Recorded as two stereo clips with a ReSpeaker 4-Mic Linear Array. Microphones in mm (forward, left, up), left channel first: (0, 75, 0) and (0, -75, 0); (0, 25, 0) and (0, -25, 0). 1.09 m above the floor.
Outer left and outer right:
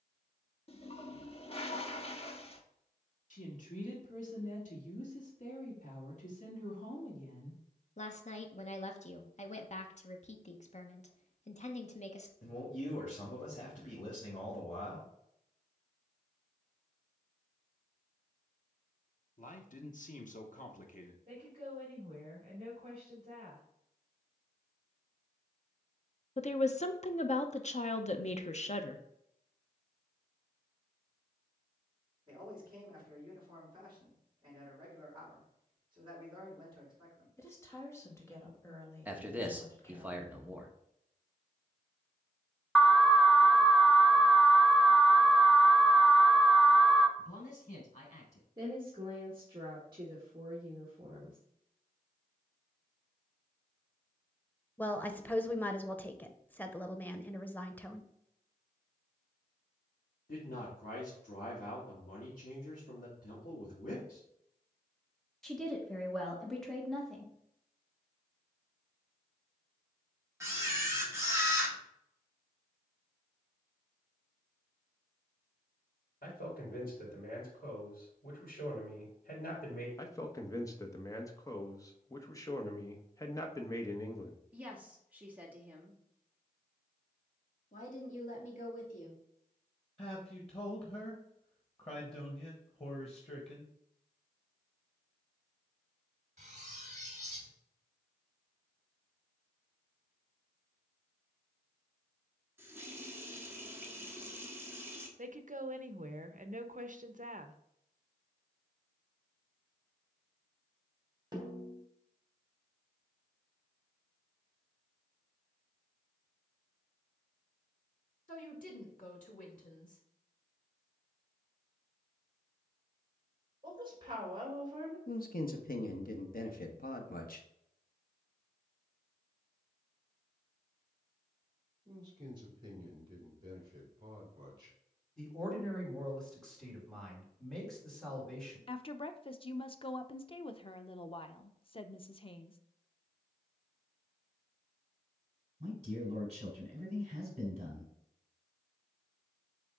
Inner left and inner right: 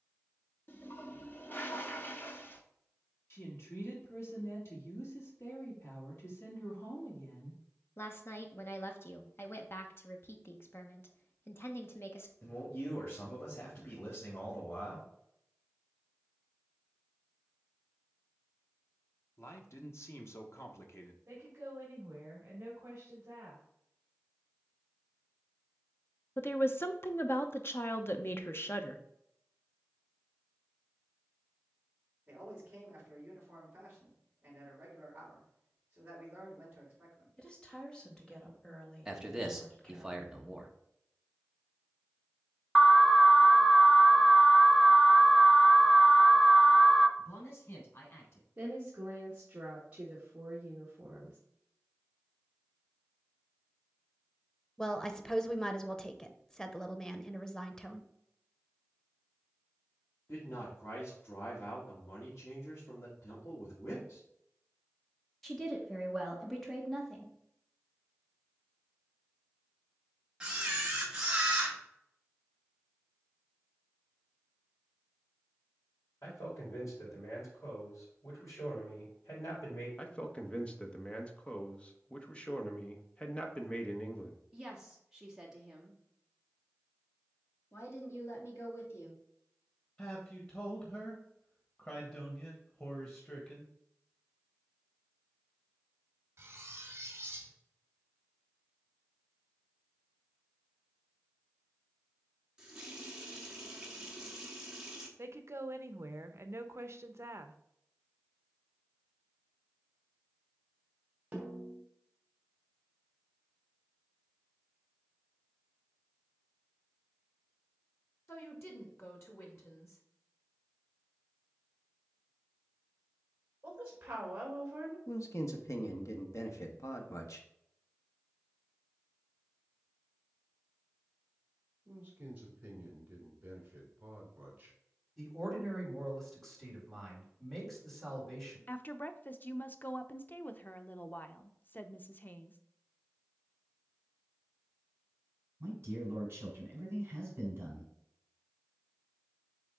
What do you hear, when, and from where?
0.7 s a toilet flushing: 40° left (ahead or behind), 0.8 m
3.3 s a woman speaking: 60° left (ahead or behind), 2.5 m
8.0 s a woman speaking: 50° left (ahead or behind), 1.0 m
12.4 s a man speaking: 50° left (ahead or behind), 2 m
19.4 s a man speaking: 60° left (ahead or behind), 1.1 m
21.3 s a woman speaking: 40° right (ahead or behind), 2.5 m
26.4 s a woman speaking: 50° left (ahead or behind), 0.7 m
32.3 s a man speaking: 30° right (ahead or behind), 4 m
37.4 s a woman speaking: 20° left (ahead or behind), 2 m
39.0 s a man speaking: 10° right (ahead or behind), 1.2 m
42.8 s an alarm: centre (ahead or behind), 0.8 m
47.2 s a man speaking: 55° left (ahead or behind), 3.5 m
48.6 s a woman speaking: 30° right (ahead or behind), 1.4 m
54.8 s a woman speaking: 10° left (ahead or behind), 0.7 m
60.3 s a man speaking: 75° left (ahead or behind), 2.0 m
65.4 s a woman speaking: 5° left (ahead or behind), 1.3 m
70.4 s a camera shutter: 20° right (ahead or behind), 1.7 m
76.2 s a man speaking: 85° left, 3.5 m
80.0 s a man speaking: 25° left (ahead or behind), 1.1 m
84.5 s a woman speaking: 10° right (ahead or behind), 1.9 m
87.7 s a woman speaking: 60° left (ahead or behind), 2.5 m
90.0 s a man speaking: 40° left (ahead or behind), 1.4 m
96.4 s cutlery clinking: 50° right (ahead or behind), 1.7 m
102.6 s a running tap: 15° right (ahead or behind), 1.2 m
105.2 s a woman speaking: 60° right (ahead or behind), 0.7 m
111.3 s a snare drum: 30° right (ahead or behind), 2.5 m
118.3 s a woman speaking: 60° left (ahead or behind), 2.0 m
123.6 s a woman speaking: 30° right (ahead or behind), 3.5 m
125.1 s a man speaking: 75° left (ahead or behind), 1.0 m
131.8 s a man speaking: 30° right (ahead or behind), 2.5 m
135.2 s a man speaking: 5° left (ahead or behind), 3 m
138.7 s a woman speaking: 35° left (ahead or behind), 0.5 m
145.6 s a man speaking: 45° right (ahead or behind), 4 m